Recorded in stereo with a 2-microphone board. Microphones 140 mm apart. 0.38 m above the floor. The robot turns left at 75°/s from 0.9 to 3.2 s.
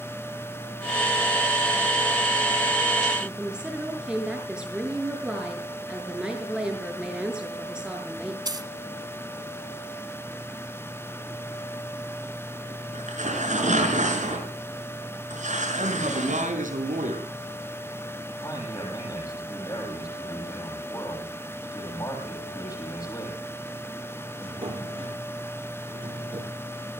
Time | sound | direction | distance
3.2 | a woman speaking | 5° right (ahead or behind) | 6 m
8.4 | a dropped coin | 30° right (ahead or behind) | 1.4 m
12.9 | tearing paper | 65° right (ahead or behind) | 5.5 m
15.8 | a man speaking | 75° right (ahead or behind) | 4.5 m
18.3 | a man speaking | 25° left (ahead or behind) | 10 m
24.4 | a drawer | 40° right (ahead or behind) | 6 m